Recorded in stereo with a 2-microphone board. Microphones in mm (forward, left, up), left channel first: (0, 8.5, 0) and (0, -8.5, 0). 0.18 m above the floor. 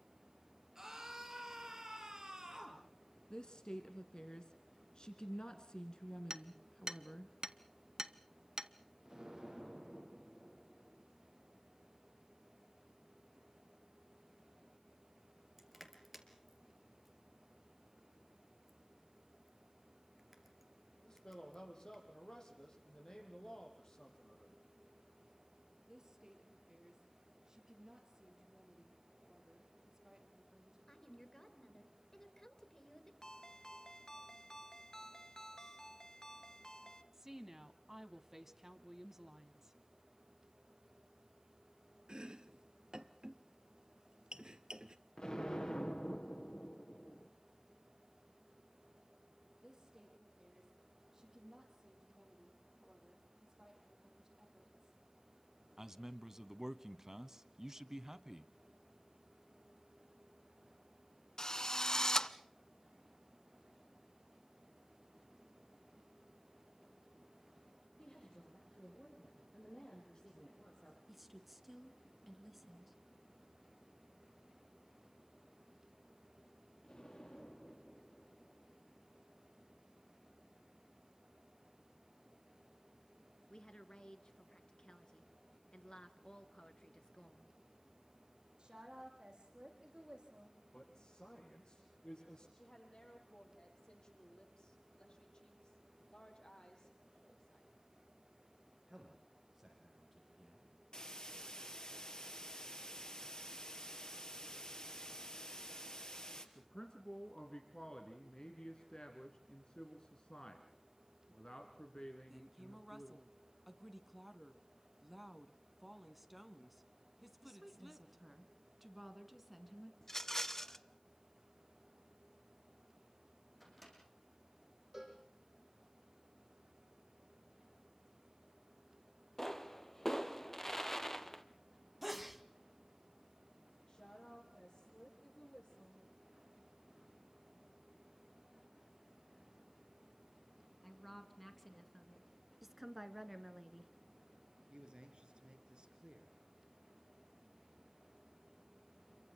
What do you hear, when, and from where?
0.8 s a scream: 25° right (ahead or behind), 4.5 m; by 2.8 s 40° right (ahead or behind), 5 m
3.3 s a woman speaking: 50° left (ahead or behind), 2 m
6.3 s hammering: 45° right (ahead or behind), 0.8 m
9.1 s an explosion: 30° right (ahead or behind), 7 m
15.6 s crushing: 5° right (ahead or behind), 3.5 m
21.0 s a man speaking: 50° left (ahead or behind), 6.5 m
25.9 s a woman speaking: 30° right (ahead or behind), 4.5 m
30.9 s a woman speaking: 30° left (ahead or behind), 3.5 m
33.2 s a ringtone: 35° left (ahead or behind), 1.2 m
37.1 s a woman speaking: 25° right (ahead or behind), 1.1 m
42.1 s chopping: 60° right (ahead or behind), 1.1 m
45.2 s an explosion: 70° left (ahead or behind), 4 m
49.6 s a woman speaking: 30° right (ahead or behind), 8 m
55.8 s a man speaking: 30° right (ahead or behind), 1.2 m
61.4 s a drill: 40° left (ahead or behind), 0.8 m
68.0 s a woman speaking: 55° left (ahead or behind), 7.5 m
71.1 s a woman speaking: 5° right (ahead or behind), 2.5 m
76.8 s an explosion: 55° left (ahead or behind), 5.5 m
83.5 s a woman speaking: 60° left (ahead or behind), 2 m
88.6 s a woman speaking: 60° right (ahead or behind), 8.5 m
90.7 s a man speaking: 70° left (ahead or behind), 6.5 m
92.6 s a woman speaking: 75° left (ahead or behind), 7.5 m
98.9 s a man speaking: 5° right (ahead or behind), 7 m
100.9 s a hiss: 55° left (ahead or behind), 2.5 m
106.5 s a man speaking: 55° left (ahead or behind), 2.5 m
112.3 s a woman speaking: 5° right (ahead or behind), 1.9 m
117.4 s a woman speaking: 10° right (ahead or behind), 2.5 m
120.0 s a rattle: 25° left (ahead or behind), 0.7 m
123.6 s a microwave: 5° left (ahead or behind), 6.5 m
124.9 s a cowbell: 15° right (ahead or behind), 6.5 m
129.4 s a pop: 25° left (ahead or behind), 1.4 m
132.0 s a sneeze: 5° right (ahead or behind), 1.3 m
133.9 s a woman speaking: 70° left (ahead or behind), 5.5 m
140.8 s a woman speaking: 5° left (ahead or behind), 1.8 m
142.6 s a woman speaking: 10° right (ahead or behind), 1.8 m
144.7 s a man speaking: 75° right (ahead or behind), 4.5 m